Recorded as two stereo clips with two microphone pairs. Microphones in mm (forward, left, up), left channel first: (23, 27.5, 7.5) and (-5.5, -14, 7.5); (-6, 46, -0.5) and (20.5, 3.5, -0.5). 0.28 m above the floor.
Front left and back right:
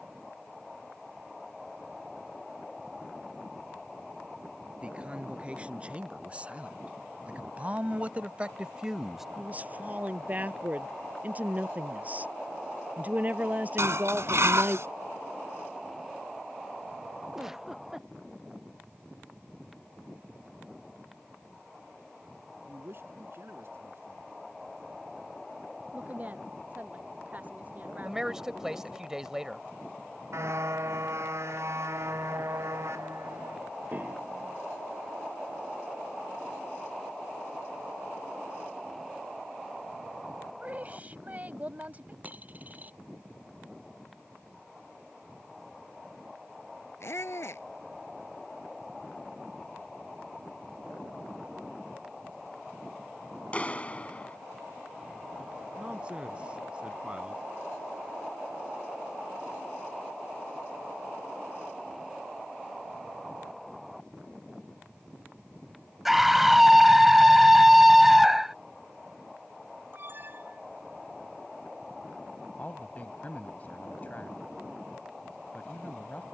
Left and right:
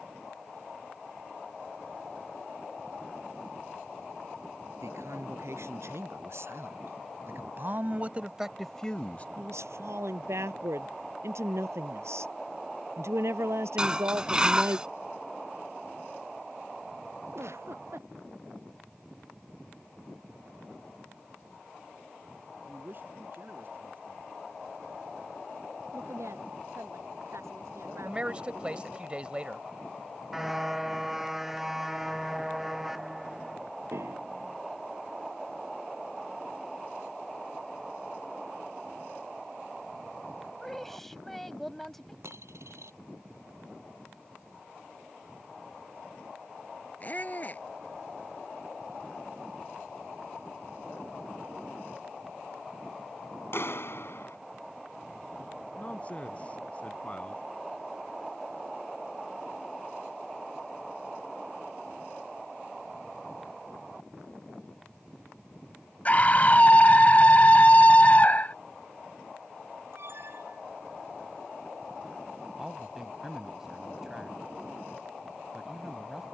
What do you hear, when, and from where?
4.8 s a man speaking: 55° right; by 9.3 s 155° left
9.4 s a woman speaking: 65° right
13.8 s dishes clattering: 130° right
17.3 s a giggle: 40° right
22.7 s a man speaking: 95° right
25.9 s a woman speaking: 65° right
28.0 s a man speaking: 60° right
30.3 s a car horn: 145° right
33.9 s a piano: 75° right
40.6 s a woman speaking: 160° right
42.2 s a dropped coin: 70° right
47.0 s a squeak: 70° left
53.5 s a clap: 115° left
55.8 s a man speaking: 175° left
66.0 s a scream: 155° left
69.9 s an alarm: 85° right
72.6 s a man speaking: 15° left